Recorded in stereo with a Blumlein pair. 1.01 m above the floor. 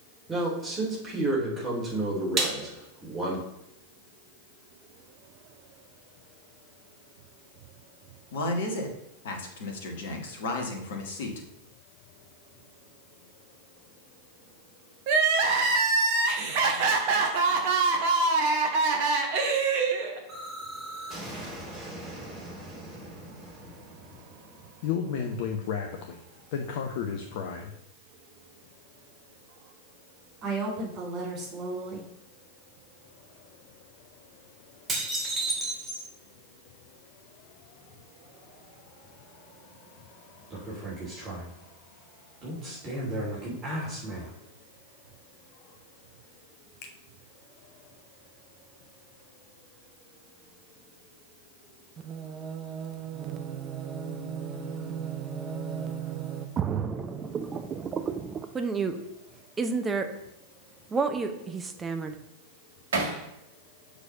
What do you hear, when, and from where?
0.3 s a man speaking: 15° right, 4 m
2.4 s a snare drum: 30° right, 2.5 m
8.3 s a man speaking: 55° left, 1.8 m
15.1 s crying: 45° right, 1.4 m
20.3 s an explosion: 20° right, 4.5 m
24.8 s a man speaking: 50° left, 0.9 m
30.4 s a woman speaking: 35° right, 4 m
34.9 s dishes clattering: 15° right, 2 m
40.5 s a man speaking: 30° right, 3 m
46.8 s a finger snap: 40° left, 1.5 m
52.0 s singing: 30° right, 0.9 m
56.6 s a splash: 25° right, 0.6 m
58.5 s a woman speaking: 15° right, 1.0 m
62.9 s hammering: 60° right, 2 m